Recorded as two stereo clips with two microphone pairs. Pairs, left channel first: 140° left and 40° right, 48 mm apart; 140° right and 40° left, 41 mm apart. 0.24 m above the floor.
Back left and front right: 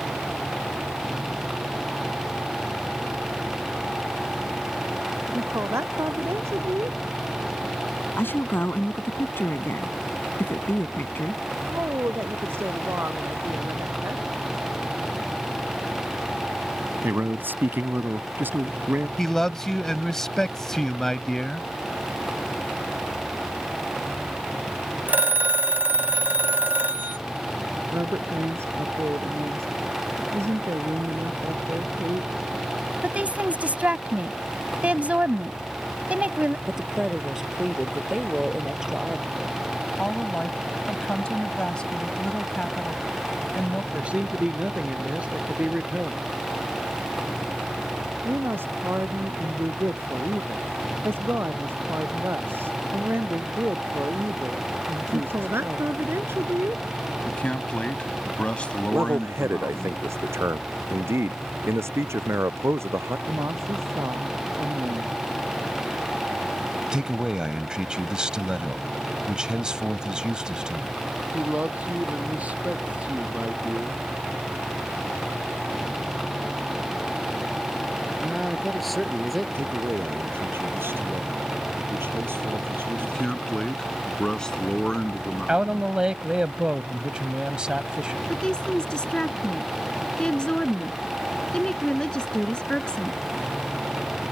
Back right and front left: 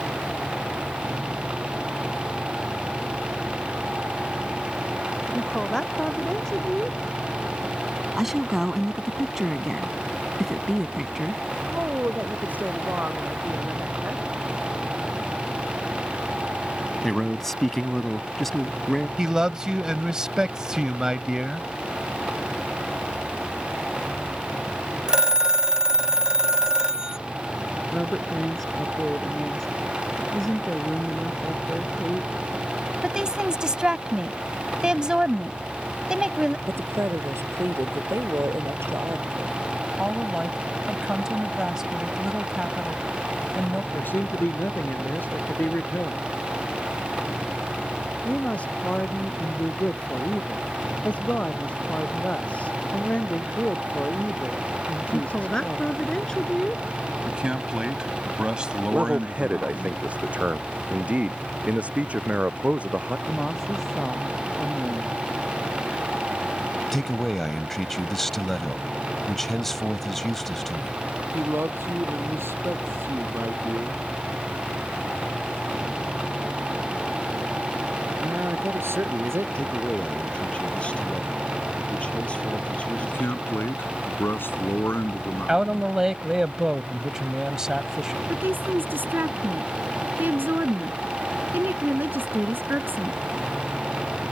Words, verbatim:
Nicole, that confidence of you? I shall go and look at the picture again, if it be a picture. Oh, that you could stay long with you, Rebecca. They rode, speaking little, just a rare... He loves you and respects you, my dear. Robert glanced upward and asked, isn't there room enough up there, Kate? But these things distract me. They absorb me. They make me... But the predators pleaded that they were in a trial. All her life had come to Nebraska with little capital, and no, there seemed to be nothing in this that could be returned. We must pardon and do good for evil, as God has pardoned us, and rendered good for evil. And call that providential, do you? The camp plate, the breast, the lower end. Level-headed, I think, was the term. Indeed, in the speech of Mariposa, the hut... Monsters saw a moon. Take away, I entreat you, this stiletto, which henceforth is useless to me. He loves you and respects you, my dear. No, that is certain, is it? Take away, I entreat you, this stiletto, which henceforth is useless to me. Camp plate, breast, lower end of the mouth. Out on the lake lay a boat in which a man sat fishing. But these things distract me. They absorb me. They make religious duties irksome.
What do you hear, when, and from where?
5.3 s a woman speaking: 60° right
8.2 s a woman speaking: 120° left
11.7 s a woman speaking: 5° right
17.0 s a man speaking: 55° right
19.2 s a man speaking: 70° left
25.1 s a phone ringing: 20° right
27.9 s a woman speaking: 55° right
33.0 s a woman speaking: 15° right
36.7 s a woman speaking: 35° left
40.0 s a woman speaking: 95° left
43.9 s a man speaking: 105° right
48.2 s a man speaking: 80° right
55.1 s a woman speaking: 70° right
57.2 s a man speaking: 90° left
58.9 s a man speaking: 15° right
63.3 s a woman speaking: 55° right
66.9 s a man speaking: 65° right
71.3 s a man speaking: 20° left
78.2 s a man speaking: 50° left
79.5 s a man speaking: 80° right
83.0 s a man speaking: 150° right
85.5 s a man speaking: 10° right
88.3 s a woman speaking: 70° left